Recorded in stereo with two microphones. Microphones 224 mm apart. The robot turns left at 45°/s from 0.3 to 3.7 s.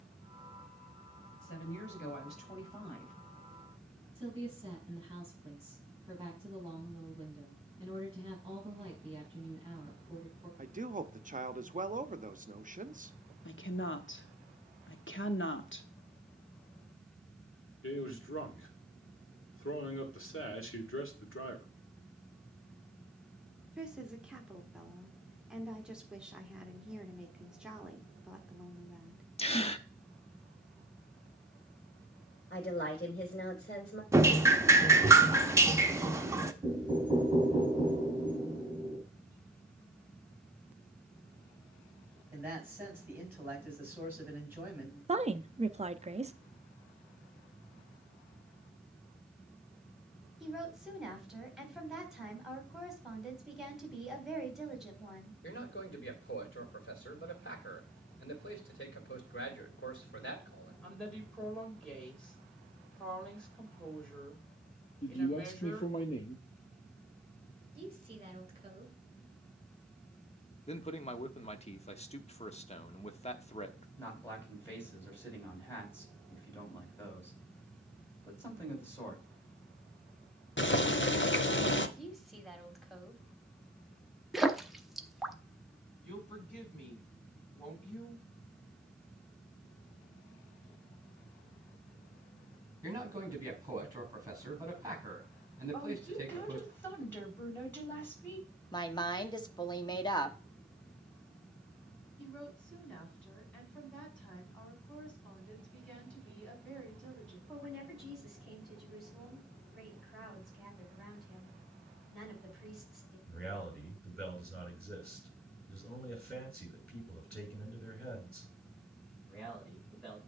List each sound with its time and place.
1.4 s a woman speaking: 80° left, 4.5 m; by 3.1 s 5° left, 4.5 m
4.2 s a woman speaking: 20° right (ahead or behind), 6 m
10.6 s a man speaking: 35° right (ahead or behind), 0.6 m
13.4 s a woman speaking: 60° left (ahead or behind), 0.9 m
17.8 s a man speaking: 65° left (ahead or behind), 2 m
23.8 s a woman speaking: 5° right (ahead or behind), 1.3 m
29.4 s a gasp: 25° left (ahead or behind), 0.6 m
32.5 s a woman speaking: 45° left (ahead or behind), 2.5 m
34.1 s dripping: 15° right (ahead or behind), 0.8 m
36.6 s knocking: 20° right (ahead or behind), 4 m
42.3 s a man speaking: 10° right (ahead or behind), 4.5 m
45.1 s a woman speaking: 30° right (ahead or behind), 0.6 m
50.4 s a woman speaking: centre (ahead or behind), 3.5 m
55.4 s a man speaking: 60° left (ahead or behind), 2.5 m
60.8 s a woman speaking: 5° left (ahead or behind), 3 m
65.0 s a man speaking: 35° left (ahead or behind), 0.9 m
67.8 s a woman speaking: 25° right (ahead or behind), 2.5 m
70.7 s a man speaking: 30° left (ahead or behind), 0.9 m
74.0 s a man speaking: 10° left (ahead or behind), 4.5 m
80.6 s boiling: 55° left (ahead or behind), 0.7 m
82.0 s a woman speaking: centre (ahead or behind), 1.8 m
84.3 s a splash: centre (ahead or behind), 0.8 m
86.0 s a woman speaking: 5° left (ahead or behind), 3.5 m
92.8 s a man speaking: 15° right (ahead or behind), 4 m
95.7 s a woman speaking: 10° left (ahead or behind), 4 m
98.7 s a woman speaking: 20° left (ahead or behind), 1.0 m
102.2 s a woman speaking: 5° left (ahead or behind), 5 m
107.5 s a woman speaking: centre (ahead or behind), 5.5 m
113.3 s a man speaking: 5° left (ahead or behind), 7 m
119.2 s a man speaking: centre (ahead or behind), 6 m